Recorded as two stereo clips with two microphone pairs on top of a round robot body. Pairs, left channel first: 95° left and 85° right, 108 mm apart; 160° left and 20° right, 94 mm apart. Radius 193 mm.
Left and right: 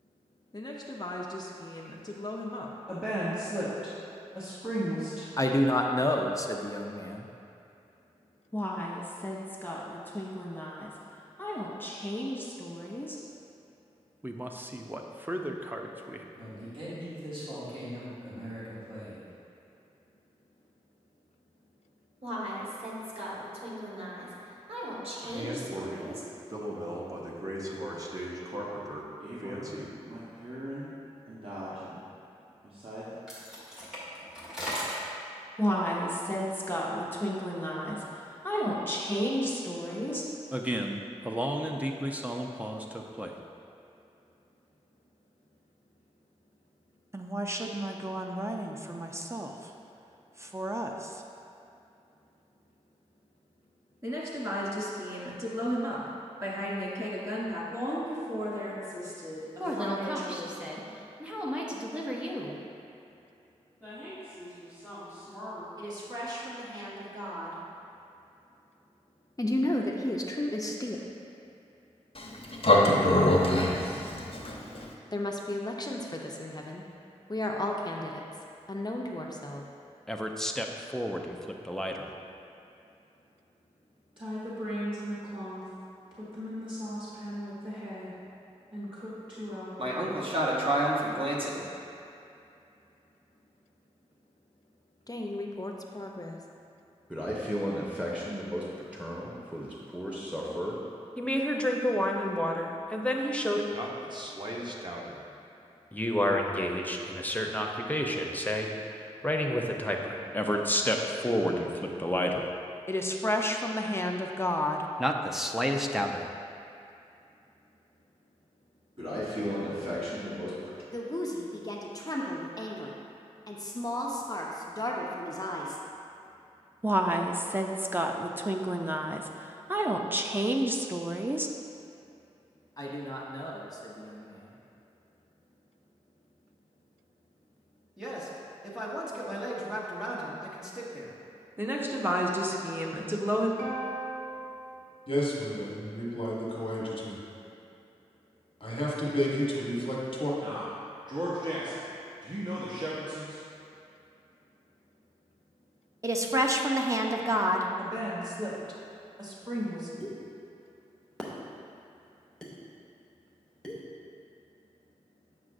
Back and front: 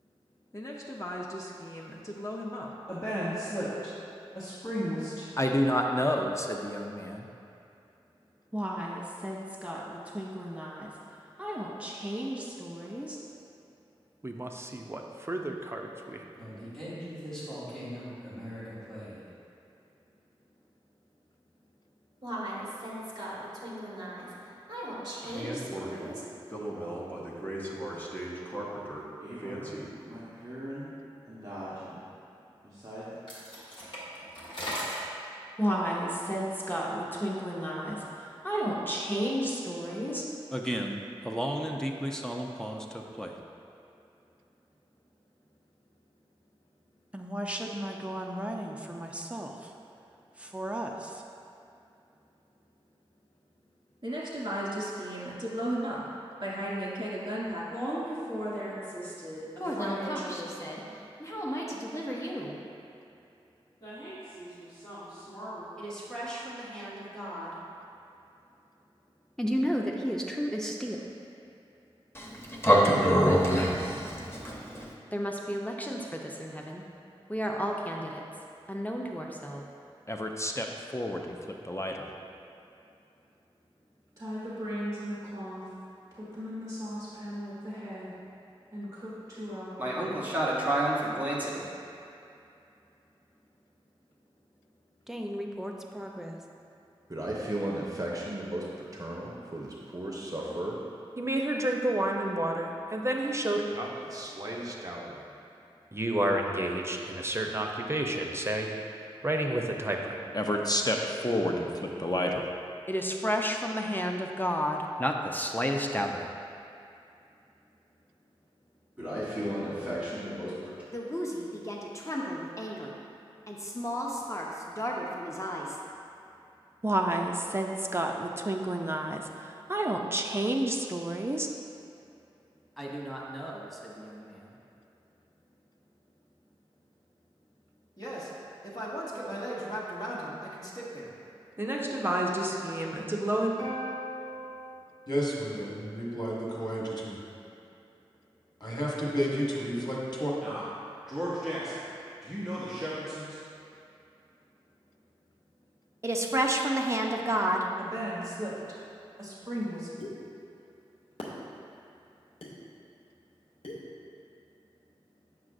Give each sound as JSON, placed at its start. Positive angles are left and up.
{"t": 0.5, "sound": "a woman speaking", "azimuth_deg": 130, "distance_m": 0.7}
{"t": 2.9, "sound": "a woman speaking", "azimuth_deg": -160, "distance_m": 1.4}
{"t": 5.4, "sound": "a man speaking", "azimuth_deg": 140, "distance_m": 0.6}
{"t": 8.5, "sound": "a woman speaking", "azimuth_deg": 45, "distance_m": 1.2}
{"t": 14.2, "sound": "a man speaking", "azimuth_deg": -45, "distance_m": 0.6}
{"t": 16.3, "sound": "a man speaking", "azimuth_deg": -115, "distance_m": 2.0}
{"t": 22.2, "sound": "a woman speaking", "azimuth_deg": -60, "distance_m": 1.6}
{"t": 25.2, "sound": "a man speaking", "azimuth_deg": -130, "distance_m": 1.1}
{"t": 29.2, "sound": "a man speaking", "azimuth_deg": -70, "distance_m": 1.1}
{"t": 33.3, "sound": "keys jangling", "azimuth_deg": -165, "distance_m": 1.5}
{"t": 35.6, "sound": "a woman speaking", "azimuth_deg": 145, "distance_m": 1.2}
{"t": 40.5, "sound": "a man speaking", "azimuth_deg": -130, "distance_m": 0.7}
{"t": 47.1, "sound": "a woman speaking", "azimuth_deg": -85, "distance_m": 0.7}
{"t": 54.0, "sound": "a woman speaking", "azimuth_deg": -35, "distance_m": 1.8}
{"t": 57.7, "sound": "a woman speaking", "azimuth_deg": -135, "distance_m": 2.0}
{"t": 59.6, "sound": "a woman speaking", "azimuth_deg": -155, "distance_m": 1.1}
{"t": 63.8, "sound": "a woman speaking", "azimuth_deg": -155, "distance_m": 2.0}
{"t": 65.8, "sound": "a woman speaking", "azimuth_deg": -120, "distance_m": 1.9}
{"t": 69.4, "sound": "a woman speaking", "azimuth_deg": 85, "distance_m": 0.6}
{"t": 72.2, "sound": "a sliding door", "azimuth_deg": 105, "distance_m": 0.9}
{"t": 75.1, "sound": "a woman speaking", "azimuth_deg": 105, "distance_m": 0.7}
{"t": 80.1, "sound": "a man speaking", "azimuth_deg": -175, "distance_m": 0.6}
{"t": 84.2, "sound": "a woman speaking", "azimuth_deg": -65, "distance_m": 1.5}
{"t": 89.8, "sound": "a man speaking", "azimuth_deg": -90, "distance_m": 1.3}
{"t": 95.1, "sound": "a woman speaking", "azimuth_deg": 65, "distance_m": 0.7}
{"t": 97.1, "sound": "a man speaking", "azimuth_deg": -20, "distance_m": 0.9}
{"t": 101.2, "sound": "a woman speaking", "azimuth_deg": 20, "distance_m": 0.7}
{"t": 103.7, "sound": "a man speaking", "azimuth_deg": -60, "distance_m": 1.0}
{"t": 105.9, "sound": "a man speaking", "azimuth_deg": 25, "distance_m": 0.7}
{"t": 110.3, "sound": "a man speaking", "azimuth_deg": 165, "distance_m": 0.7}
{"t": 112.9, "sound": "a woman speaking", "azimuth_deg": 135, "distance_m": 0.6}
{"t": 115.0, "sound": "a man speaking", "azimuth_deg": -160, "distance_m": 0.6}
{"t": 119.0, "sound": "a man speaking", "azimuth_deg": -95, "distance_m": 1.9}
{"t": 120.9, "sound": "a woman speaking", "azimuth_deg": 130, "distance_m": 0.8}
{"t": 126.8, "sound": "a woman speaking", "azimuth_deg": -50, "distance_m": 0.6}
{"t": 132.8, "sound": "a man speaking", "azimuth_deg": 80, "distance_m": 1.2}
{"t": 138.0, "sound": "a man speaking", "azimuth_deg": -165, "distance_m": 1.5}
{"t": 141.6, "sound": "a woman speaking", "azimuth_deg": -50, "distance_m": 0.9}
{"t": 143.6, "sound": "a guitar", "azimuth_deg": -155, "distance_m": 1.7}
{"t": 145.1, "sound": "a man speaking", "azimuth_deg": 130, "distance_m": 1.2}
{"t": 150.4, "sound": "a man speaking", "azimuth_deg": -105, "distance_m": 1.1}
{"t": 156.0, "sound": "a woman speaking", "azimuth_deg": -55, "distance_m": 0.7}
{"t": 157.8, "sound": "a woman speaking", "azimuth_deg": -55, "distance_m": 1.5}
{"t": 160.0, "sound": "a pop", "azimuth_deg": 180, "distance_m": 0.7}